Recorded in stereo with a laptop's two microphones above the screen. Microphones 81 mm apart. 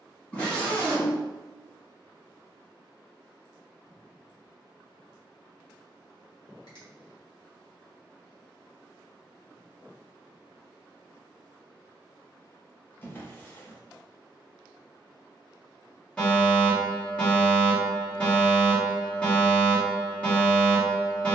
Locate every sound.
0.3 s a scream: 10° left (ahead or behind), 1.8 m
6.7 s a finger snap: 55° left (ahead or behind), 1.4 m
13.0 s a drawer: 25° left (ahead or behind), 0.6 m
16.2 s a fire alarm: 10° left (ahead or behind), 1.4 m